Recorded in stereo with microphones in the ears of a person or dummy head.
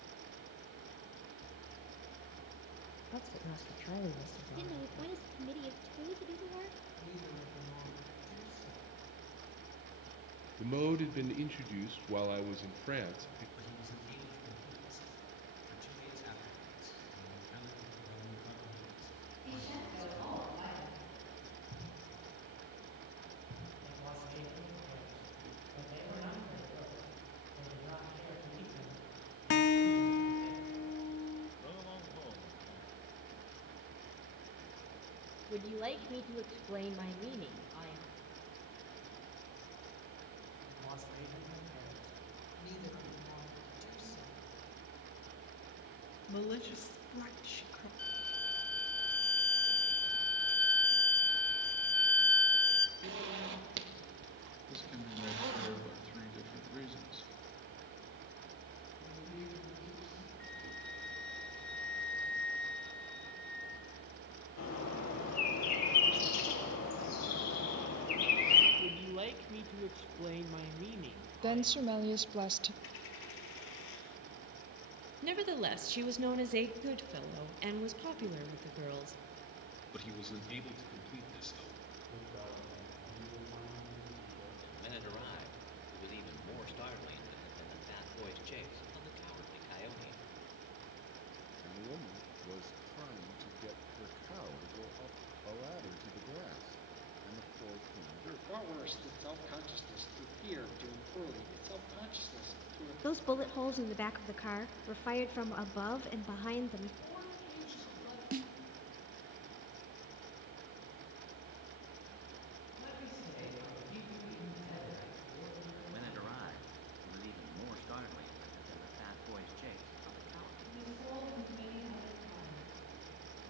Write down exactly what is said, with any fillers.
That's what Master Charlie must have done. Didn't know appoint us a committee of two to do the work? Neither have been ordered to do so. The mode had been introduced while I was in France. But he was a field of completist. For two days afterwards, I encountered the Roman Carmelitans. He sent for a tall fighter. It was Jacob's heirs, but they were not very close. They did not care to meet them. Run along home. Would you like me to explain my meaning, Ion? It was Raven's heirs. Neither of them wanted to do so. Malicious sport, she cried. This can be made clear by three different reasons. Will you be able to keep secret? Would you like me to explain my meaning? Then Sir Melius blessed. Nevertheless, she was known as a good fellow and was popular with the girls. But he was unable to complete this oath. Look well ahead, and you will find these details. When it arrived, it was even more startling than had been the fat boy's chase of the cowardly coyote. And the woman was trying to get her cow to go up a ladder to the grass, and the poor thing. Through far worse than self-consciousness, through fear of doing poorly, and self-consciousness through a... Those bullet holes in the back of the car were fired from above and behind them. Four pages of letters. Let me say how deeply indebted I feel to your... When it arrived, it was even more startling than had been the fat boy's chase of the coward. It is told in many other tongues.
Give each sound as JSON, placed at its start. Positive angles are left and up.
{"t": 3.1, "sound": "a woman speaking", "side_deg": 45, "distance_m": 1.0}
{"t": 4.5, "sound": "a woman speaking", "side_deg": -30, "distance_m": 0.8}
{"t": 7.0, "sound": "a woman speaking", "side_deg": 40, "distance_m": 3.5}
{"t": 10.6, "sound": "a man speaking", "side_deg": -35, "distance_m": 0.8}
{"t": 13.6, "sound": "a man speaking", "side_deg": 75, "distance_m": 8.0}
{"t": 19.4, "sound": "a woman speaking", "side_deg": -40, "distance_m": 7.5}
{"t": 21.7, "sound": "a thud", "side_deg": -80, "distance_m": 5.0}
{"t": 23.8, "sound": "a man speaking", "side_deg": -40, "distance_m": 7.5}
{"t": 29.5, "sound": "a guitar", "side_deg": 50, "distance_m": 0.6}
{"t": 31.6, "sound": "a man speaking", "side_deg": 30, "distance_m": 1.4}
{"t": 35.5, "sound": "a man speaking", "side_deg": -10, "distance_m": 1.3}
{"t": 40.7, "sound": "a man speaking", "side_deg": -60, "distance_m": 3.0}
{"t": 42.6, "sound": "a woman speaking", "side_deg": 70, "distance_m": 4.0}
{"t": 46.3, "sound": "a woman speaking", "side_deg": 50, "distance_m": 1.3}
{"t": 48.0, "sound": "a violin", "side_deg": 5, "distance_m": 1.0}
{"t": 53.0, "sound": "a zipper", "side_deg": -60, "distance_m": 2.5}
{"t": 54.7, "sound": "a man speaking", "side_deg": -5, "distance_m": 2.5}
{"t": 59.0, "sound": "a woman speaking", "side_deg": 0, "distance_m": 8.5}
{"t": 60.4, "sound": "a flute", "side_deg": 5, "distance_m": 1.5}
{"t": 64.6, "sound": "a bird", "side_deg": 85, "distance_m": 7.0}
{"t": 68.8, "sound": "a man speaking", "side_deg": -30, "distance_m": 1.0}
{"t": 71.4, "sound": "a woman speaking", "side_deg": -25, "distance_m": 0.5}
{"t": 72.8, "sound": "a dropped coin", "side_deg": 60, "distance_m": 3.0}
{"t": 75.2, "sound": "a woman speaking", "side_deg": -45, "distance_m": 1.2}
{"t": 79.9, "sound": "a man speaking", "side_deg": 5, "distance_m": 2.0}
{"t": 82.1, "sound": "a man speaking", "side_deg": -30, "distance_m": 4.5}
{"t": 84.6, "sound": "a man speaking", "side_deg": 40, "distance_m": 3.0}
{"t": 91.6, "sound": "a man speaking", "side_deg": -15, "distance_m": 0.9}
{"t": 98.5, "sound": "a man speaking", "side_deg": -10, "distance_m": 2.5}
{"t": 103.0, "sound": "a woman speaking", "side_deg": 10, "distance_m": 0.6}
{"t": 107.0, "sound": "a woman speaking", "side_deg": 65, "distance_m": 4.5}
{"t": 108.3, "sound": "a snare drum", "side_deg": -40, "distance_m": 0.8}
{"t": 112.8, "sound": "a man speaking", "side_deg": 60, "distance_m": 7.0}
{"t": 115.7, "sound": "a man speaking", "side_deg": -60, "distance_m": 1.7}
{"t": 120.6, "sound": "a woman speaking", "side_deg": -35, "distance_m": 9.0}